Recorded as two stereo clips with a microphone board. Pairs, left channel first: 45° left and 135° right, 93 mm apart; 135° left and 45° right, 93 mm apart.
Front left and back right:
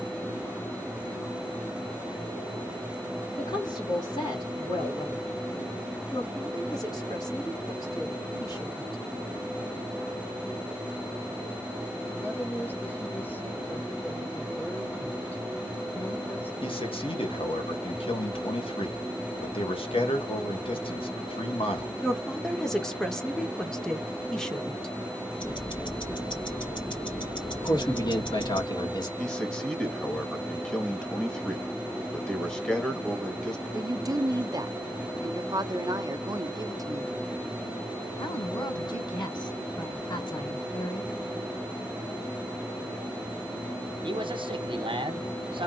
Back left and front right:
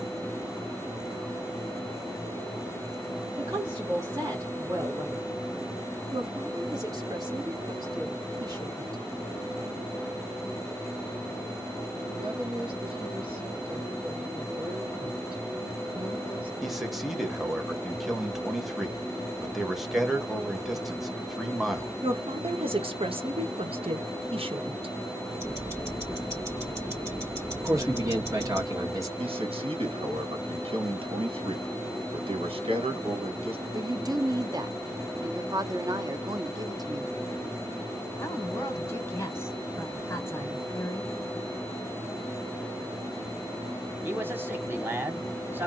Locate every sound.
3.4 s a woman speaking: 10° left, 2 m
6.1 s a woman speaking: straight ahead, 2.0 m
12.1 s a woman speaking: 25° right, 1.5 m
16.6 s a man speaking: 45° left, 1.4 m
22.0 s a woman speaking: 40° right, 1.1 m
25.4 s ticking: 15° left, 2 m
27.6 s a man speaking: 10° left, 1.8 m
29.2 s a man speaking: 40° right, 1.5 m
33.7 s a woman speaking: 90° right, 0.6 m
38.2 s a woman speaking: 75° left, 1.3 m
44.0 s a man speaking: 110° right, 0.9 m